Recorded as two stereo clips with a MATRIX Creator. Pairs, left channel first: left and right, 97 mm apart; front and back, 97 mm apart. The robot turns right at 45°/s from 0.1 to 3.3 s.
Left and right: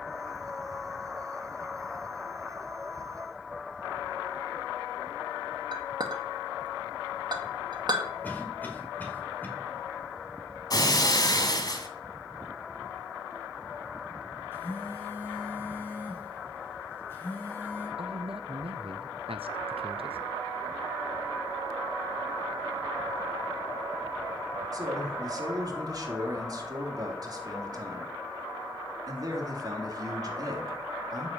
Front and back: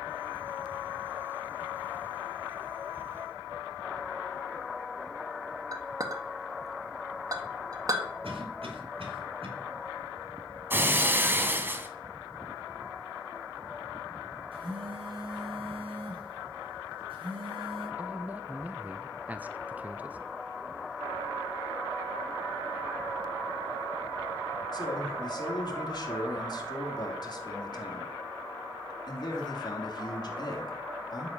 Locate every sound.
5.7 s a clink: 130° right, 1.8 m
8.2 s a cough: 160° left, 5 m
10.7 s breaking glass: 120° left, 2 m
14.5 s a phone buzzing: 155° left, 8 m
18.0 s a man speaking: 105° right, 0.7 m
24.7 s a man speaking: 40° right, 3.5 m